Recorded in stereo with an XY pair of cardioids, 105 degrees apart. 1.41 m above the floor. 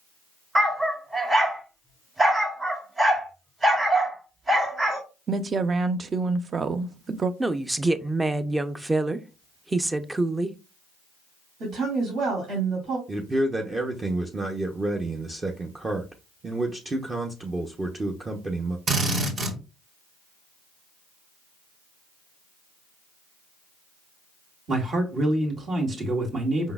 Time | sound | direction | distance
0.6 | a dog barking | 35° right | 2.5 m
5.3 | a woman speaking | 40° right | 0.6 m
7.4 | a woman speaking | 15° right | 0.6 m
11.6 | a woman speaking | 65° right | 3 m
13.1 | a man speaking | 25° right | 0.8 m
18.9 | a drill | 50° right | 1.8 m
24.7 | a man speaking | 50° right | 2 m